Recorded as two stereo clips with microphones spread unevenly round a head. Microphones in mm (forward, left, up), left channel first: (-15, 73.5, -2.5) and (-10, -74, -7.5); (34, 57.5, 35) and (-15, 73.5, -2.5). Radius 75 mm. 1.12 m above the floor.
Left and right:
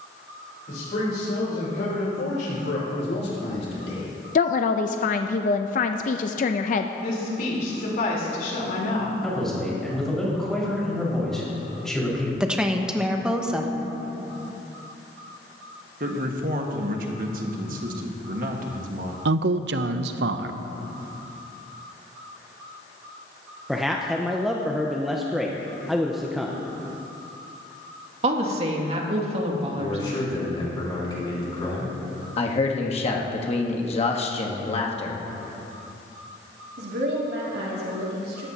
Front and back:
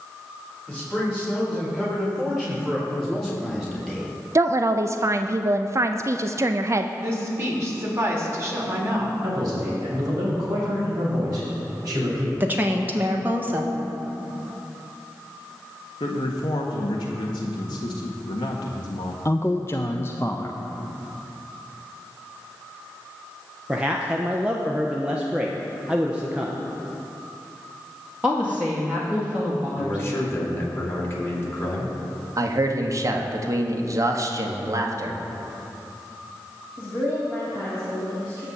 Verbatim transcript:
The spring snows uncovered a fortune for a... I was most surprised to day. Don't let all these fine people and fine speeches turn your head. This speech sufficed to shut my mouth. Helplessly, and with a little quaver in her voice, she repeated, "The train to Mariposa." But the reforms on which Vincent insisted were not to his mind. Uncle John's farm. Perhaps had my love for her been less great, I would have succumbed. All the same, that old fellow bothers me. You were sure then that Bernard committed the crime? I heard him shout between exhaustion and laughter. His brilliant black eyes hold a mystery.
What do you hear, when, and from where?
0.7 s a man speaking: 60° left, 3.5 m; by 2.8 s 80° left, 3.5 m
2.9 s a man speaking: 70° left, 2 m
4.3 s a woman speaking: 130° left, 0.5 m
7.0 s a woman speaking: 125° left, 3.5 m
9.2 s a man speaking: straight behind, 5 m
12.4 s a woman speaking: 170° right, 1.2 m
16.0 s a man speaking: 50° right, 1.5 m
19.2 s a man speaking: 95° right, 0.6 m
23.7 s a man speaking: 175° right, 0.8 m
28.2 s a woman speaking: 135° right, 2 m
29.8 s a man speaking: 30° left, 4 m
32.4 s a man speaking: 145° left, 1.2 m
36.8 s a woman speaking: 105° right, 2.5 m